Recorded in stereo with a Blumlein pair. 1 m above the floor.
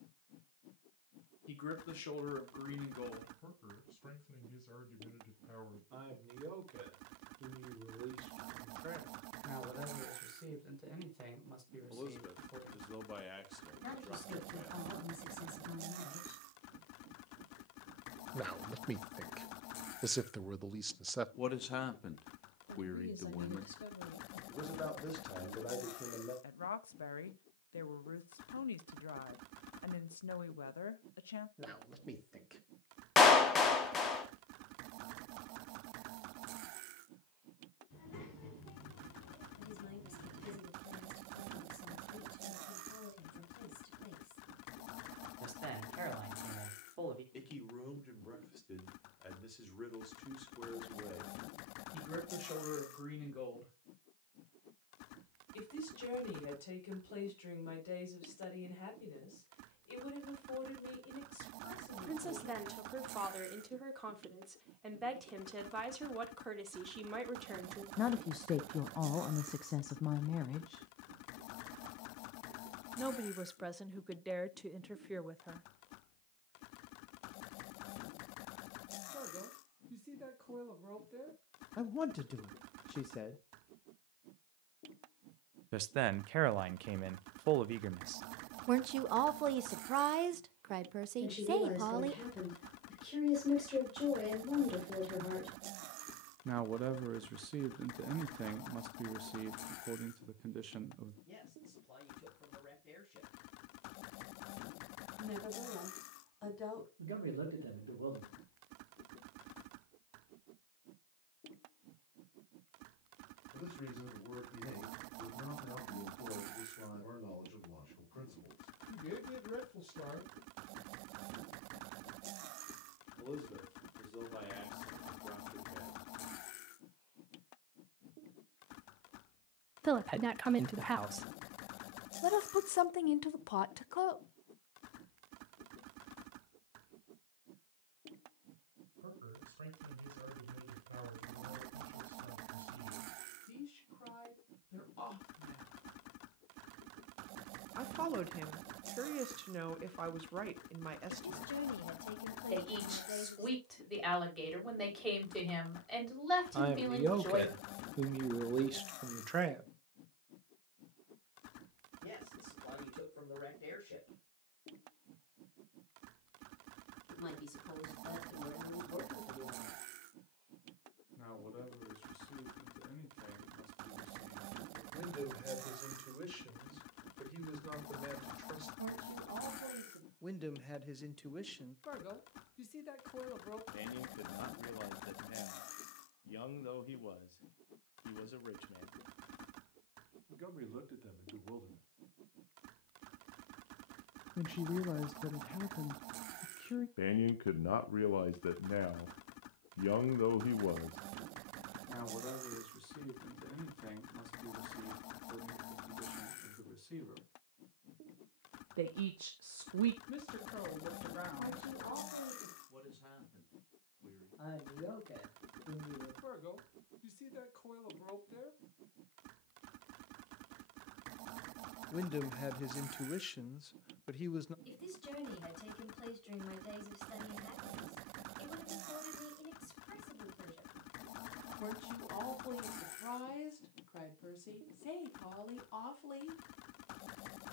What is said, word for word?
He gripped the shoulder of green and gold. Porker, strengthening his argumentative powers. I am Nyoka. Do you release from trap? Now, whatever is received into anything must be received. Elizabeth, as though by accident. Now that you speak to a unwelcome success of my marriage. Now, let me think. As if there were the least necessity. What has happened? Queried the women. It was about this time that I became a... At Roxbury, there were Ruth's ponies to drive, and in snowy weather, a chance... Now, let me think. Just then, Caroline came in, full of... Icky roomed and breakfasted at Missus Riddle's two squares away. He gripped the shoulder of green and gold. If this journey had taken place during my days of study and happiness, it would have afforded me inexpressible... The princess then took her father into her confidence and begged him to advise her what courtesy she might return to... Not if you stake your all on the success of my marriage. Nobody was present who could dare to interfere with her. Margot, you see that coil of rope there? I want to do it, she said. Just then, Caroline came in, full of eagerness. Weren't you awfully surprised? Cried Percy. Say, Polly. A curious mixture of joy and wonder filled her heart. Now, whatever is received into anything must be received according to the condition of... Yes, the supply you took from the wrecked airship. Nevertheless, a doubt... We got reloaded them in bewilderment. For this reason, the word innate would not now be employed to describe our knowledge of logical principles. You gave me a dreadful start. Elizabeth, as though by accident, dropped her head. Philip had not come into the house. Let us put something into the pot to cook. Parker, strengthening his argumentative power to more issues See, she cried, they're off now. I followed him, curious to know if I was right in my estimate. They each squeaked the alligator when they came to him and left him I feeling joyful. I am Nyoka, whom you released from your trap. Yes, the supply you took from the wrecked airship. It might be supposed that the murder was working for you. Now, whatever is received into anything must be received. Window had his intuitions, but he was not the man to trust. Wyndham had his intuition. Fargo, you see that coil of rope? Daniel could not realize that now, young though he was, he was a rich man. Montgomery looked at them in bewilderment. When she realized what had happened, curious... Banyan could not realize that now, young though he was. Now whatever is received into anything must be received according to the condition of the receiver. They each squeaked. Mister Crow looked around. What has happened? Queried. I'm Nyoka. Virgo, you see that coil of rope there? Wyndham had his intuitions, but he was not... If this journey had taken place during my days of study and happiness, it would have afforded me inexpressible pleasure. Weren't you awfully surprised? Cried Percy. Say, Polly, awfully.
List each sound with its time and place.
1.5 s a man speaking: 55° left, 1.7 m
3.4 s a man speaking: 25° left, 7.5 m
5.9 s a man speaking: 35° right, 3 m
9.4 s a man speaking: 5° left, 5 m
11.9 s a man speaking: 10° left, 1.4 m
13.8 s a woman speaking: 50° left, 5 m
18.3 s a man speaking: 10° right, 0.6 m
21.4 s a man speaking: 30° left, 1.1 m
22.7 s a woman speaking: 70° left, 1.3 m
24.5 s a man speaking: 25° left, 3 m
26.4 s a woman speaking: 70° left, 0.5 m
31.6 s a man speaking: 10° right, 2 m
33.2 s a clap: 20° left, 1.7 m
37.9 s a child speaking: 45° left, 8 m
39.6 s a woman speaking: 60° left, 6 m
45.4 s a man speaking: 40° right, 3 m
47.3 s a man speaking: 20° left, 3 m
51.9 s a man speaking: 25° left, 4.5 m
55.5 s a woman speaking: 60° left, 5 m
62.0 s a woman speaking: 15° right, 2.5 m
68.0 s a woman speaking: 30° left, 0.5 m
73.0 s a woman speaking: 5° right, 0.6 m
79.1 s a man speaking: 5° right, 1.8 m
81.8 s a man speaking: 25° left, 0.7 m
85.7 s a man speaking: 45° right, 0.5 m
88.7 s a woman speaking: 40° right, 0.7 m
91.2 s a woman speaking: 15° left, 4.5 m
96.5 s a man speaking: 35° right, 0.6 m
101.2 s a man speaking: 25° left, 8.5 m
105.2 s a woman speaking: 30° left, 6.5 m
107.0 s a man speaking: 65° right, 1.9 m
113.5 s a man speaking: 50° left, 5 m
118.9 s a man speaking: 50° left, 8 m
123.2 s a man speaking: 15° left, 3 m
129.8 s a woman speaking: 20° right, 0.6 m
132.2 s a woman speaking: 50° left, 0.5 m
139.0 s a man speaking: 70° right, 4 m
143.5 s a woman speaking: 55° left, 6.5 m
147.8 s a woman speaking: 35° right, 1.3 m
151.1 s a woman speaking: 70° left, 0.7 m
152.5 s a woman speaking: straight ahead, 5.5 m
156.5 s a man speaking: 25° right, 1.2 m
162.0 s a man speaking: 60° left, 4.5 m
167.1 s a woman speaking: 25° left, 7 m
171.2 s a man speaking: 40° left, 4.5 m
174.9 s a man speaking: 15° right, 4.5 m
178.8 s a woman speaking: 65° right, 1.8 m
180.2 s a man speaking: straight ahead, 0.9 m
181.8 s a man speaking: 30° left, 1.6 m
183.7 s a man speaking: 60° left, 0.9 m
190.3 s a man speaking: 35° right, 2 m
194.4 s a woman speaking: 30° left, 0.5 m
197.0 s a man speaking: 60° left, 0.5 m
201.9 s a man speaking: 20° left, 8 m
208.8 s a woman speaking: 60° right, 0.6 m
210.1 s a woman speaking: 45° left, 1.4 m
211.4 s a woman speaking: 65° left, 1.8 m
212.7 s a man speaking: 20° left, 7.5 m
214.4 s a man speaking: 40° left, 2 m
216.2 s a man speaking: 45° left, 1.9 m
221.9 s a man speaking: 25° left, 0.6 m
224.7 s a woman speaking: 10° left, 7.5 m
231.6 s a woman speaking: 50° left, 2 m